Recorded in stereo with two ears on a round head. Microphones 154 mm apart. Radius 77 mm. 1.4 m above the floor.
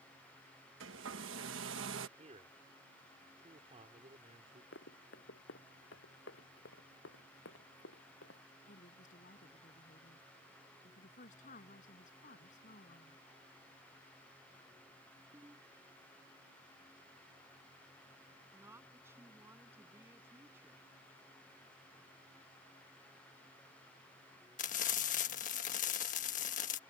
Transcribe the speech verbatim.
Here, here we find a little man. Henry was delighted with her behavior, and for the first time there was in his heart a smile. Not that she wanted to be a teacher.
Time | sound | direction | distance
0.8 | a hair dryer | 85° right | ?
2.2 | a man speaking | 40° right (ahead or behind) | ?
4.7 | running footsteps | 75° left (ahead or behind) | ?
8.7 | a woman speaking | 45° left (ahead or behind) | ?
15.3 | a ringtone | 15° right (ahead or behind) | ?
18.5 | a woman speaking | 15° right (ahead or behind) | ?
24.6 | frying | 45° left (ahead or behind) | ?